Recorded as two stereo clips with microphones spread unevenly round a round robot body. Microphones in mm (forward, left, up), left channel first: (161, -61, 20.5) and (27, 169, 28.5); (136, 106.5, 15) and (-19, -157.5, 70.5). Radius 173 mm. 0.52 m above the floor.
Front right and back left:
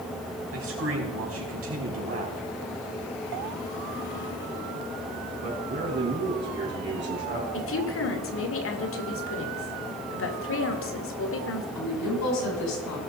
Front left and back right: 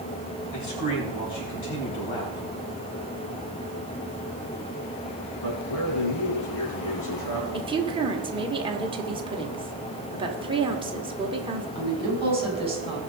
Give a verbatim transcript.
I screamed while she continued to laugh. But where are the noodles we are to use in travel? A few currants may be added to these puddings. About three ounces will be found. On the impulse of this thought,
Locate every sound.
0.5 s a man speaking: 85° left, 4.5 m
5.4 s a man speaking: 70° left, 4.5 m
7.5 s a woman speaking: 40° right, 2.0 m
11.8 s a woman speaking: 45° right, 5.5 m